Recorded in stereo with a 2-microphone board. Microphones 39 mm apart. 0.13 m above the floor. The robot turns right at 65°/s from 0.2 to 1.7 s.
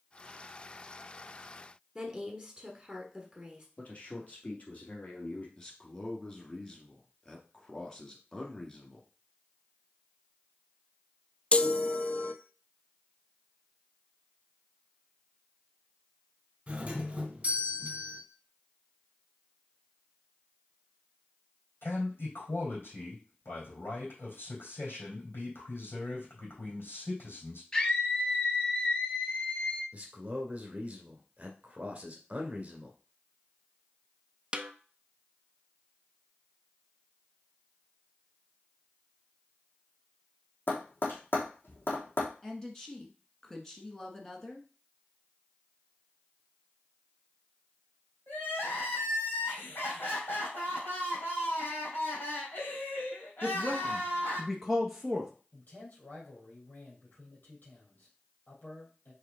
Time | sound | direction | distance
1.9 | a woman speaking | 10° right (ahead or behind) | 1.6 m
3.8 | a man speaking | 40° left (ahead or behind) | 3 m
5.6 | a man speaking | 20° left (ahead or behind) | 1.9 m
11.5 | a chime | 30° left (ahead or behind) | 0.6 m
16.7 | a doorbell | 30° right (ahead or behind) | 2.5 m
21.8 | a man speaking | 75° left (ahead or behind) | 4.5 m
27.7 | a scream | 15° left (ahead or behind) | 2 m
29.9 | a man speaking | 30° right (ahead or behind) | 2 m
34.5 | a snare drum | 25° right (ahead or behind) | 0.5 m
40.7 | tapping | 65° left (ahead or behind) | 3 m
42.4 | a woman speaking | 10° left (ahead or behind) | 1.2 m
48.3 | crying | 65° left (ahead or behind) | 4 m
53.4 | a man speaking | 5° right (ahead or behind) | 1.9 m
55.5 | a man speaking | 45° left (ahead or behind) | 3.5 m